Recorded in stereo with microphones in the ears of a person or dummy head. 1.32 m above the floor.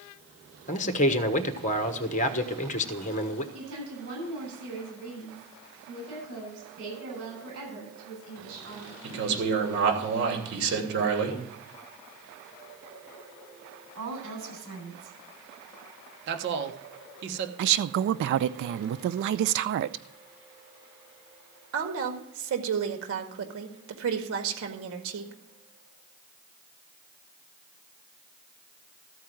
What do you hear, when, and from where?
0.7 s a man speaking: 35° left (ahead or behind), 1.1 m
3.5 s a woman speaking: 70° right (ahead or behind), 8.5 m
9.0 s a man speaking: 65° right (ahead or behind), 3 m
14.0 s a woman speaking: 65° right (ahead or behind), 9 m
16.3 s a man speaking: 60° right (ahead or behind), 1.2 m
17.6 s a woman speaking: 65° right (ahead or behind), 0.5 m
21.7 s a woman speaking: 80° right, 1.8 m